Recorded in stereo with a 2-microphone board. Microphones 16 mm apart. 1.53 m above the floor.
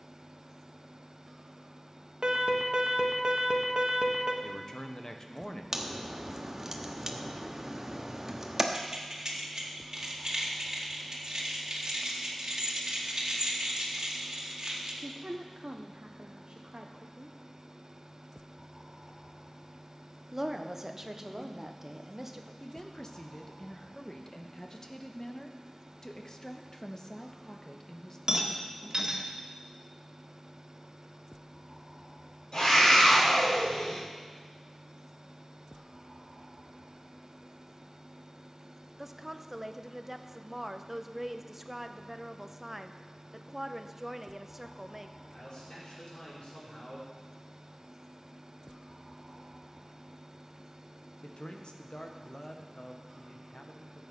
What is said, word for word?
They returned the next morning. You cannot come in half an hour, she cried quickly. Laura was at church alone that day, and Mister He then proceeded in a hurried and agitated manner to extract from a side pocket in his Thus constellated in the depths of Mars, those rays describe the venerable sign that quadrants joining in a circle make. I'll snatch the time somehow. It drinks the dark blood of the inhabitant of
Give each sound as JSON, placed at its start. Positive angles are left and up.
{"t": 2.2, "sound": "an alarm", "side_deg": -70, "distance_m": 1.5}
{"t": 4.4, "sound": "a man speaking", "side_deg": 40, "distance_m": 1.1}
{"t": 5.7, "sound": "a crack", "side_deg": -35, "distance_m": 1.1}
{"t": 8.7, "sound": "keys jangling", "side_deg": -50, "distance_m": 2.5}
{"t": 15.0, "sound": "a woman speaking", "side_deg": -85, "distance_m": 0.8}
{"t": 20.3, "sound": "a woman speaking", "side_deg": -30, "distance_m": 1.0}
{"t": 22.6, "sound": "a woman speaking", "side_deg": 30, "distance_m": 1.1}
{"t": 28.3, "sound": "a rattle", "side_deg": -45, "distance_m": 1.7}
{"t": 32.5, "sound": "a scream", "side_deg": 40, "distance_m": 5.5}
{"t": 39.0, "sound": "a woman speaking", "side_deg": -15, "distance_m": 0.6}
{"t": 45.3, "sound": "a man speaking", "side_deg": 60, "distance_m": 5.5}
{"t": 51.2, "sound": "a man speaking", "side_deg": 75, "distance_m": 1.3}